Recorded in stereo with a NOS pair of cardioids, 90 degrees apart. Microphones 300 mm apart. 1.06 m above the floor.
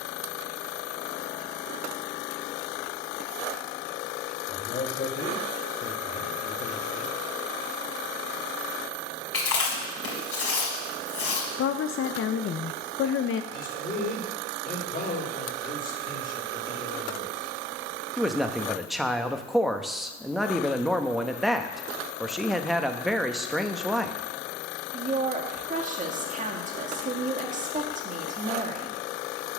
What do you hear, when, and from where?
4.5 s a man speaking: 40° left, 2.5 m
9.3 s chewing: 50° left, 3 m
11.6 s a woman speaking: 45° left, 0.5 m
13.5 s a man speaking: 30° left, 3.5 m
18.2 s a man speaking: straight ahead, 0.9 m
24.9 s a woman speaking: 25° right, 1.8 m